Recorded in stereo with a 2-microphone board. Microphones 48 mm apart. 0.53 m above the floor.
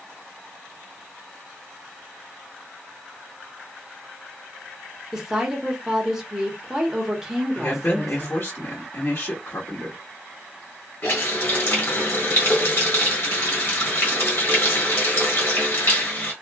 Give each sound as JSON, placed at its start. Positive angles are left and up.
{"t": 5.1, "sound": "a woman speaking", "side_deg": -10, "distance_m": 1.1}
{"t": 7.5, "sound": "a man speaking", "side_deg": 55, "distance_m": 1.1}
{"t": 11.0, "sound": "a running tap", "side_deg": 50, "distance_m": 1.4}